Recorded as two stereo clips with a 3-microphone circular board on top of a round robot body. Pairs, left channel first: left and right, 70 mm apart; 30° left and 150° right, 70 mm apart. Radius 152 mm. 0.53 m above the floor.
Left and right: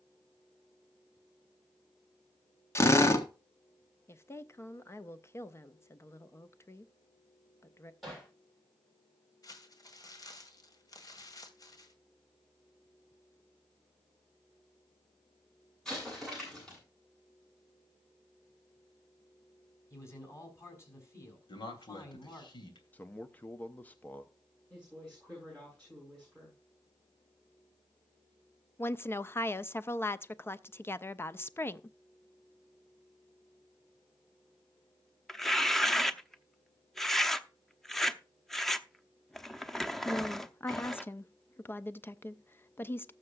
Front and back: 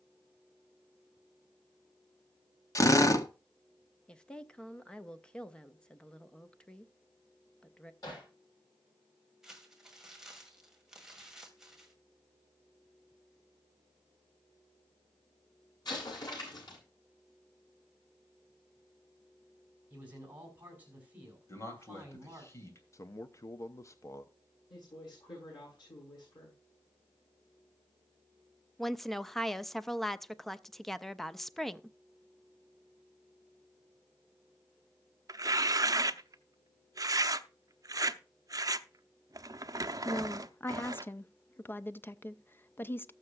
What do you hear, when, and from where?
2.8 s a drill: 50° left, 1.8 m
4.1 s a woman speaking: 100° left, 1.0 m
8.0 s hammering: straight ahead, 8.5 m
9.4 s crumpling: 125° left, 1.8 m
15.8 s an explosion: 5° left, 8.5 m
19.9 s a man speaking: 140° left, 6 m
21.5 s a man speaking: 85° left, 3 m
22.9 s a man speaking: 35° left, 0.9 m
24.7 s a woman speaking: 5° left, 9.5 m
28.8 s a woman speaking: 115° left, 0.7 m
35.3 s tearing paper: 175° left, 0.8 m
40.0 s a woman speaking: 60° left, 0.7 m